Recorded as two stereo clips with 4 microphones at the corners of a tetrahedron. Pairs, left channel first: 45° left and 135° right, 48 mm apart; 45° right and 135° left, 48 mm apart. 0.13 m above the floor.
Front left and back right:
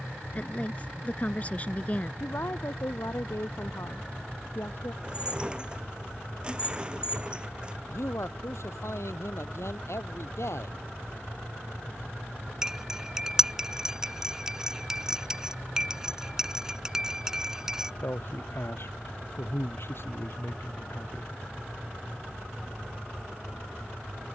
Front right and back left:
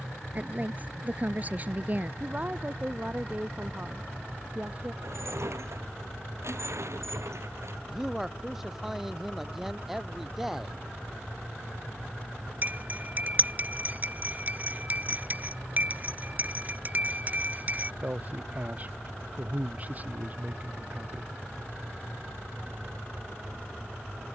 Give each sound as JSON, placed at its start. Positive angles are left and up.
{"t": 0.3, "sound": "a woman speaking", "azimuth_deg": 95}
{"t": 2.2, "sound": "a woman speaking", "azimuth_deg": 75}
{"t": 5.0, "sound": "dishes clattering", "azimuth_deg": 160}
{"t": 7.9, "sound": "a man speaking", "azimuth_deg": 50}
{"t": 12.6, "sound": "cutlery clinking", "azimuth_deg": 160}
{"t": 18.0, "sound": "a man speaking", "azimuth_deg": 80}